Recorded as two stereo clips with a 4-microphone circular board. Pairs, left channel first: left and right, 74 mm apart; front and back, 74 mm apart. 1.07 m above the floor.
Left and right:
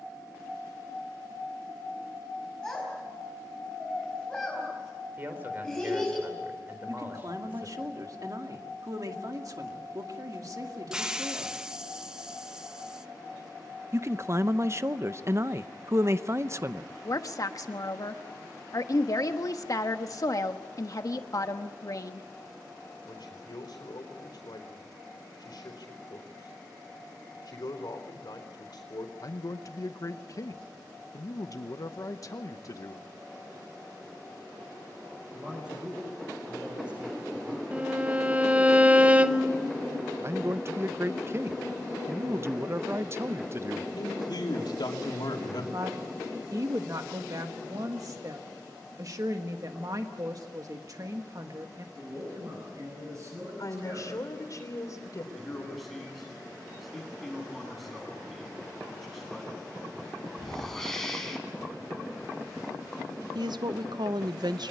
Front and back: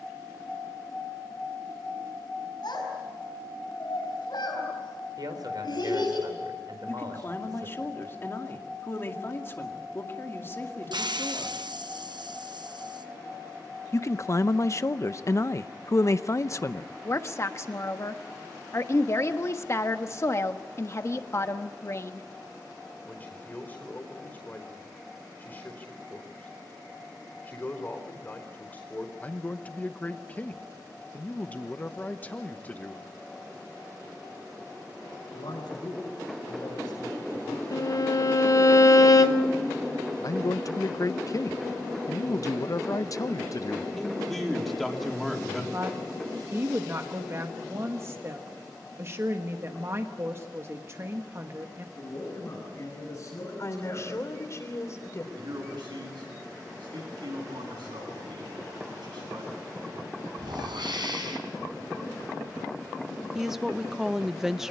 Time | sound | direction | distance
2.6 | a child speaking | 10° left | 5 m
5.2 | a man speaking | 155° right | 4.5 m
6.9 | a man speaking | 55° right | 2 m
10.9 | a hiss | 170° right | 0.7 m
13.9 | a man speaking | 45° right | 0.7 m
17.1 | a woman speaking | 50° left | 1.2 m
23.1 | a man speaking | 65° left | 3.5 m
29.2 | a man speaking | 65° left | 1.2 m
35.3 | a man speaking | 15° right | 6.5 m
37.7 | a violin | 25° right | 0.9 m
40.2 | a man speaking | 40° right | 0.6 m
44.0 | a man speaking | 90° left | 3 m
45.7 | a woman speaking | 125° right | 1.4 m
52.0 | a man speaking | 55° right | 9.5 m
53.6 | a woman speaking | 50° left | 3 m
55.4 | a man speaking | straight behind | 9.5 m
60.4 | a whoosh | 175° left | 4 m
63.4 | a woman speaking | 95° right | 0.6 m